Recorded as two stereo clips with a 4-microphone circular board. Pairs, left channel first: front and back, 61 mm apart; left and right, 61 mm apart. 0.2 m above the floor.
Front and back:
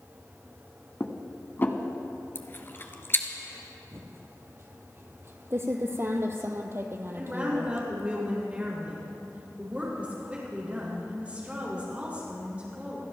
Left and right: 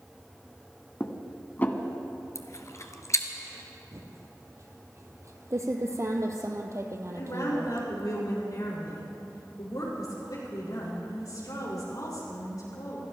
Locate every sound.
1.0 s dishes clattering: 40° left, 1.1 m
2.4 s chewing: 55° left, 1.2 m
3.9 s typing on a keyboard: 130° right, 1.5 m
7.2 s a woman speaking: 110° left, 6.5 m